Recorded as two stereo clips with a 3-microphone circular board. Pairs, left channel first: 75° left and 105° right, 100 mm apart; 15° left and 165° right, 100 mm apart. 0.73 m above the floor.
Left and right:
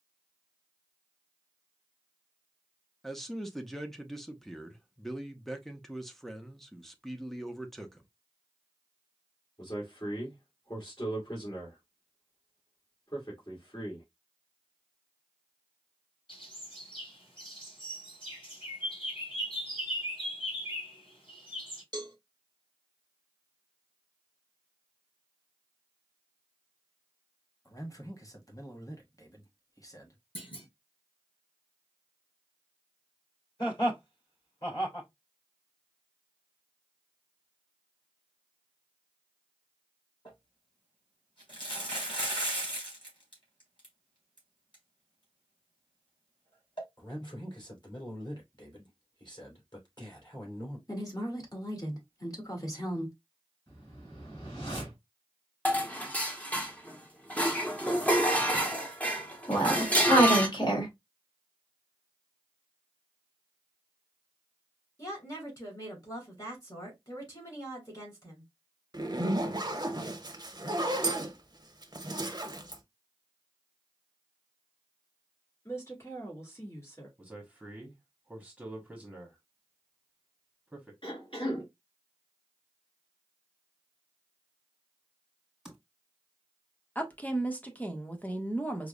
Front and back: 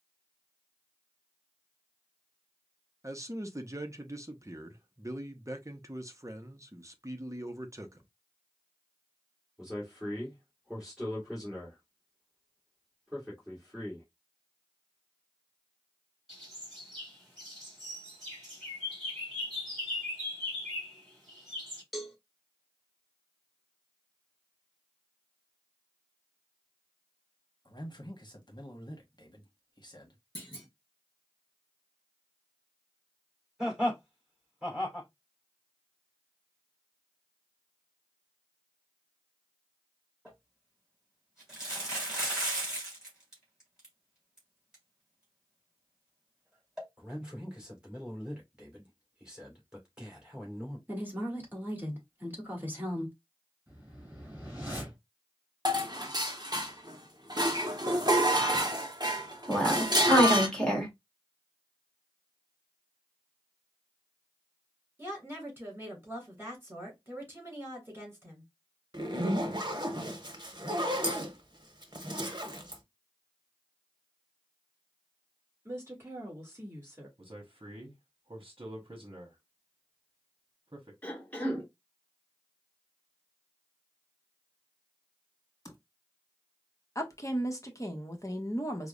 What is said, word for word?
As soon as the judge had disappeared, Billy beckoned to his friends, who speedily overtook him. Was I free, or still a prisoner? Perfectly free. Rhamphorhynchus of the Middle Orlytic, David, he said. Ha ha ha ha! Rhamphorhynchus of the Middle Orlytic, David, he said, but gad, how enormous. Then his varlet alighted and took off his helm. Well, I don't care. He ought never to have made a bluff of that sort. There were too many odds against him. Mister Carroll will see you, sir. Was I free, or still a prisoner? Perfect. Up came Mister King with an enormous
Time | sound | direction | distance
3.0 | a man speaking | 160° left | 0.6 m
9.6 | a man speaking | 115° left | 1.9 m
16.3 | a bird | 105° left | 3 m
21.9 | a cowbell | 75° right | 1.0 m
27.6 | a man speaking | 30° left | 1.1 m
30.4 | a clunk | 100° left | 3 m
33.6 | laughter | 115° left | 2.5 m
40.2 | crumpling | 110° left | 3 m
47.0 | a man speaking | 115° left | 2.5 m
50.9 | a woman speaking | 125° left | 1.4 m
53.7 | a whoosh | 120° left | 2.5 m
55.6 | dishes clattering | 150° left | 0.8 m
59.5 | a woman speaking | 100° left | 1.6 m
65.0 | a woman speaking | 125° left | 3 m
68.9 | a zipper | 140° right | 0.7 m
75.7 | a woman speaking | 130° left | 2.5 m
77.2 | a man speaking | 170° left | 1.0 m
81.0 | a cough | 90° left | 2.5 m
85.7 | typing on a keyboard | 25° right | 1.6 m
87.0 | a woman speaking | 15° left | 0.8 m